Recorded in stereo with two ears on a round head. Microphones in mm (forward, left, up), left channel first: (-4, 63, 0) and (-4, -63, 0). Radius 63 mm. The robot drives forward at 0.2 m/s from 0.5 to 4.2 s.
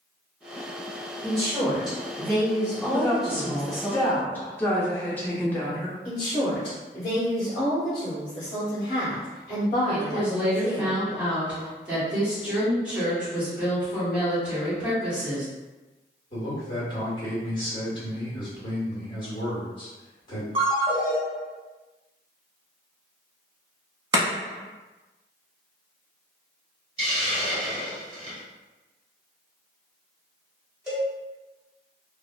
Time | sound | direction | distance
1.2 | a woman speaking | centre (ahead or behind) | 1.4 m
2.9 | a woman speaking | 15° left (ahead or behind) | 0.7 m
6.0 | a woman speaking | 40° left (ahead or behind) | 1.1 m
9.9 | a woman speaking | 10° right (ahead or behind) | 1.4 m
16.3 | a man speaking | 35° left (ahead or behind) | 1.6 m
20.6 | a ringtone | 40° right (ahead or behind) | 0.8 m
24.1 | chopping | 25° right (ahead or behind) | 0.6 m
27.0 | a hiss | 40° right (ahead or behind) | 1.4 m
30.9 | a cowbell | 10° right (ahead or behind) | 1.6 m